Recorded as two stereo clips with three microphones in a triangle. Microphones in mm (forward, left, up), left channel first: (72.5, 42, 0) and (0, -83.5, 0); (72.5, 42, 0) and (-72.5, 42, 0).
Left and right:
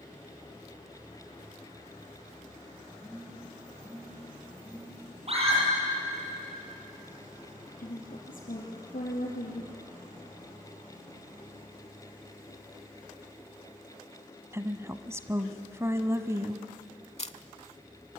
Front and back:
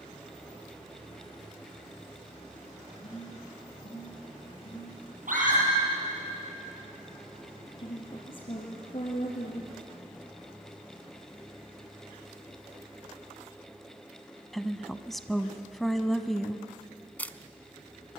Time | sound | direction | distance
3.0 | a phone buzzing | 25° right | 9 m
5.3 | a scream | 165° right | 5.5 m
7.8 | a woman speaking | 40° left | 4.5 m
14.5 | a woman speaking | 85° right | 1.0 m
17.2 | a camera shutter | 75° left | 0.7 m